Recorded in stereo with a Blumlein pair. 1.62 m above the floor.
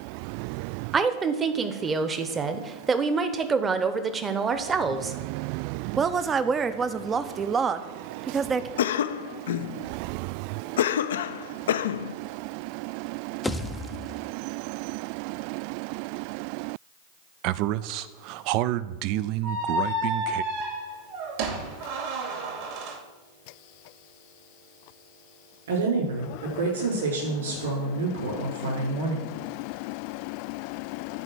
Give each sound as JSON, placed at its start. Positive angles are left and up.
{"t": 0.9, "sound": "a woman speaking", "azimuth_deg": -20, "distance_m": 1.1}
{"t": 6.0, "sound": "a woman speaking", "azimuth_deg": -20, "distance_m": 0.7}
{"t": 8.8, "sound": "a cough", "azimuth_deg": 60, "distance_m": 0.6}
{"t": 13.4, "sound": "a pop", "azimuth_deg": 10, "distance_m": 0.7}
{"t": 17.4, "sound": "a man speaking", "azimuth_deg": -40, "distance_m": 0.5}
{"t": 19.4, "sound": "a squeak", "azimuth_deg": -50, "distance_m": 2.0}
{"t": 25.7, "sound": "a woman speaking", "azimuth_deg": -65, "distance_m": 5.0}